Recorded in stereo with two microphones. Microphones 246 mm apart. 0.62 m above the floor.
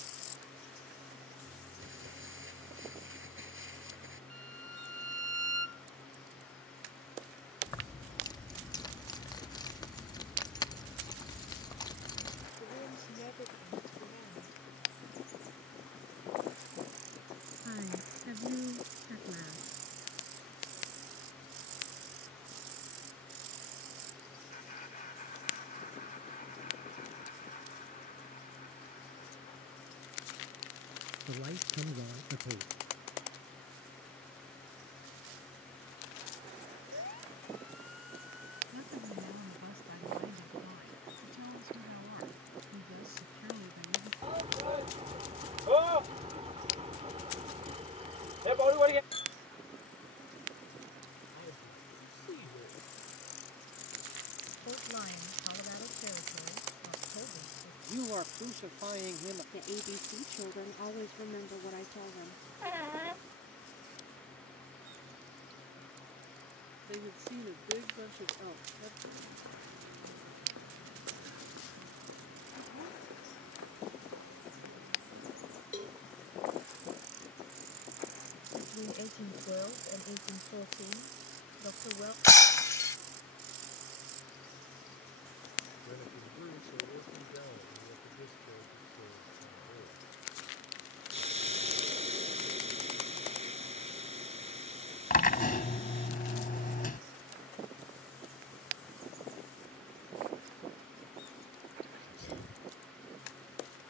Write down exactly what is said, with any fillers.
Hi, have you at last? The light comes on apace. After the man on the bus died a mind of behind to tell us who thou art, who thus securely by every... Oh! Hey, Paul, what again? Fort Lyon, Colorado Territory, October sixth. You are crucifying him. The A B C children always remember what I tell them. They had seen a big bunch of elk. Between eighteen twelve and eighteen fourteen, Doctor Well... Then if it's Bruce or Whiskey Gallup, we have to discharge it so it's not there.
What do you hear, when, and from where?
1.4 s crumpling: 55° right (ahead or behind)
4.3 s a violin: 70° right (ahead or behind)
7.7 s keys jangling: 15° left (ahead or behind)
12.6 s a woman speaking: 35° left (ahead or behind)
17.6 s a woman speaking: 50° right (ahead or behind)
24.5 s laughter: 35° left (ahead or behind)
31.3 s a man speaking: 60° right (ahead or behind)
36.9 s a siren: 85° right
38.7 s a woman speaking: 65° right (ahead or behind)
44.2 s a shout: 25° right (ahead or behind)
49.1 s a clink: 20° left (ahead or behind)
51.3 s a man speaking: 65° left (ahead or behind)
54.6 s a woman speaking: 70° left (ahead or behind)
57.8 s a man speaking: 30° right (ahead or behind)
59.5 s a woman speaking: 40° left (ahead or behind)
62.6 s a squeak: 10° right (ahead or behind)
66.9 s a woman speaking: 45° right (ahead or behind)
69.0 s footsteps: 75° right (ahead or behind); by 75.6 s 85° right
75.7 s a cowbell: 30° right (ahead or behind)
78.6 s a woman speaking: 55° left (ahead or behind)
82.2 s breaking glass: 10° left (ahead or behind)
85.9 s a man speaking: 70° left (ahead or behind)
91.1 s a hiss: 25° right (ahead or behind)
95.1 s a drill: 35° left (ahead or behind)
101.9 s a sneeze: 65° left (ahead or behind)